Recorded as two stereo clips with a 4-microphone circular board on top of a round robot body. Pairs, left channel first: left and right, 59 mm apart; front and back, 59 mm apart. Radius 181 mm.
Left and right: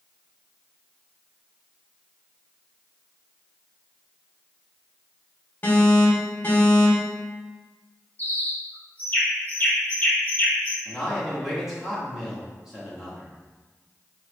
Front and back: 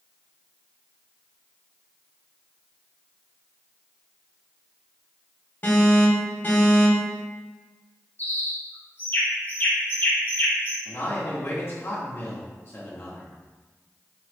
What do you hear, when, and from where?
5.6 s an alarm: 35° left, 1.6 m
8.2 s a bird: 35° left, 1.6 m
10.8 s a man speaking: 10° right, 1.3 m